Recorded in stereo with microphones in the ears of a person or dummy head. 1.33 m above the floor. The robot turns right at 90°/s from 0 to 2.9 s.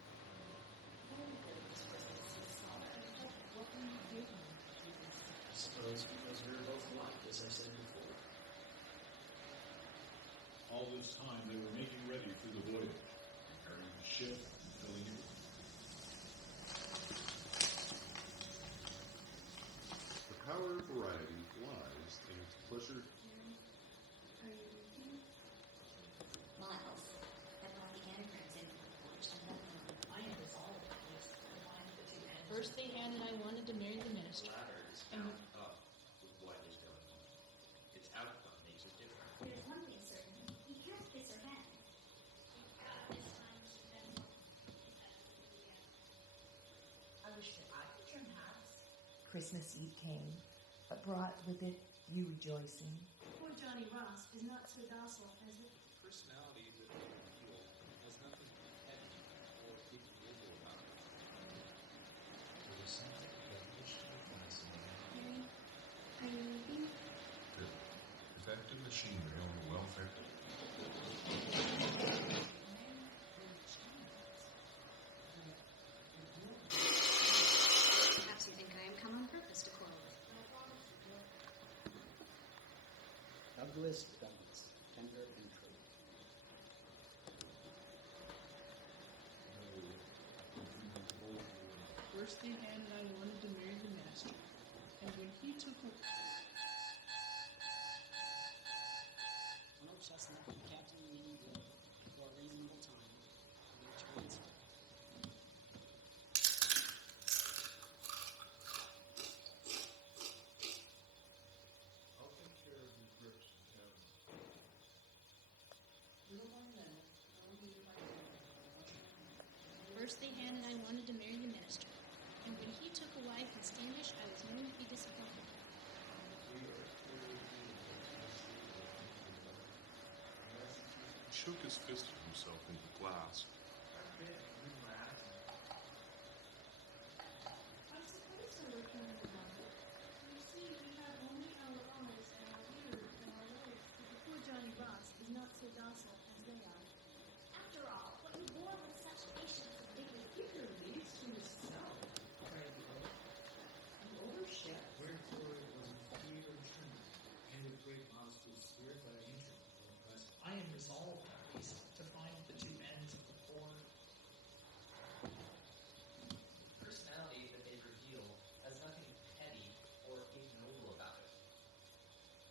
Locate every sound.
1.0 s a woman speaking: 15° right, 3 m; by 3.4 s 155° left, 3 m
3.5 s a woman speaking: 30° left (ahead or behind), 0.9 m
5.4 s a man speaking: 45° right (ahead or behind), 4 m
10.7 s a man speaking: 80° left, 1.2 m
14.3 s crumpling: 25° left (ahead or behind), 0.5 m
20.3 s a man speaking: 20° right (ahead or behind), 0.5 m
23.2 s a woman speaking: 5° left (ahead or behind), 2 m
26.6 s a woman speaking: 30° right (ahead or behind), 2.5 m
30.1 s a woman speaking: 5° right (ahead or behind), 2.5 m
32.5 s a woman speaking: 30° left (ahead or behind), 0.6 m
34.3 s a man speaking: 40° left (ahead or behind), 2 m
39.4 s a woman speaking: 15° left (ahead or behind), 1.7 m
42.5 s a woman speaking: 45° left (ahead or behind), 4 m
47.2 s a woman speaking: 25° right (ahead or behind), 2.5 m
49.2 s a woman speaking: 20° left (ahead or behind), 0.6 m
53.4 s a woman speaking: 85° right, 1.8 m
55.7 s a man speaking: 55° right (ahead or behind), 1.2 m
62.6 s a man speaking: 50° left (ahead or behind), 1.1 m
65.1 s a woman speaking: 75° right (ahead or behind), 1.0 m
67.5 s a man speaking: 80° right, 1.1 m
70.2 s running footsteps: 65° left (ahead or behind), 3.5 m; by 72.4 s 15° left (ahead or behind), 1.4 m
72.5 s a woman speaking: 60° right (ahead or behind), 1.6 m
76.7 s breathing: 70° left (ahead or behind), 1.7 m
78.2 s a woman speaking: 50° left (ahead or behind), 0.6 m
80.3 s a woman speaking: 45° left (ahead or behind), 1.2 m
83.6 s a man speaking: 40° right (ahead or behind), 0.7 m
89.5 s a man speaking: 5° right (ahead or behind), 0.7 m
92.1 s a woman speaking: 50° right (ahead or behind), 0.5 m
96.0 s an alarm clock: 45° right (ahead or behind), 3 m
99.8 s a man speaking: 60° right (ahead or behind), 0.8 m
106.3 s chewing: 75° right (ahead or behind), 0.8 m
112.2 s a man speaking: 70° right (ahead or behind), 1.0 m
116.2 s a woman speaking: 40° right (ahead or behind), 3 m
120.0 s a woman speaking: 55° right (ahead or behind), 0.6 m
126.5 s a man speaking: 35° right (ahead or behind), 2.5 m
131.3 s a man speaking: 70° right (ahead or behind), 0.6 m
133.9 s a man speaking: 15° left (ahead or behind), 3 m
135.5 s an alarm clock: 25° right (ahead or behind), 0.8 m
137.9 s a woman speaking: 35° left (ahead or behind), 1.0 m
144.3 s a woman speaking: 45° right (ahead or behind), 0.7 m
147.5 s a woman speaking: 30° right (ahead or behind), 1.5 m
150.3 s a woman speaking: 70° left (ahead or behind), 1.6 m
154.9 s a man speaking: 65° left (ahead or behind), 3.5 m
160.4 s a woman speaking: 45° left (ahead or behind), 1.9 m
166.6 s a man speaking: 80° left, 4 m